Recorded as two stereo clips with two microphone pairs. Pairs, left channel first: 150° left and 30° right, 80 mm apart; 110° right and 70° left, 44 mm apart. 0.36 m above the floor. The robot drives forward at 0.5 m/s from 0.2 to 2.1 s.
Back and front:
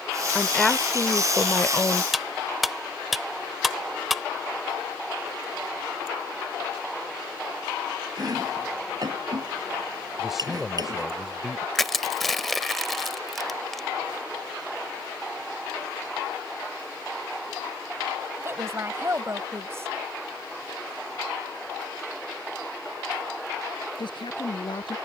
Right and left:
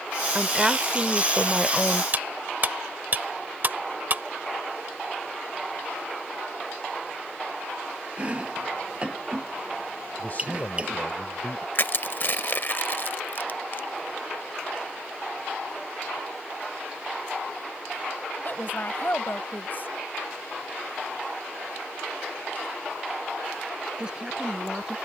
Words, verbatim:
I'm asking you for my own. The seal on this log is deep. That was my elbow piece. Was Captain allowed to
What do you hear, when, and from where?
0.3 s a woman speaking: 45° left; by 2.0 s 165° left
2.1 s cutlery clinking: 55° left
8.2 s chopping: 5° left
10.2 s a man speaking: 115° right
11.8 s crushing: 125° right
18.4 s a woman speaking: 80° right
24.0 s a woman speaking: 140° left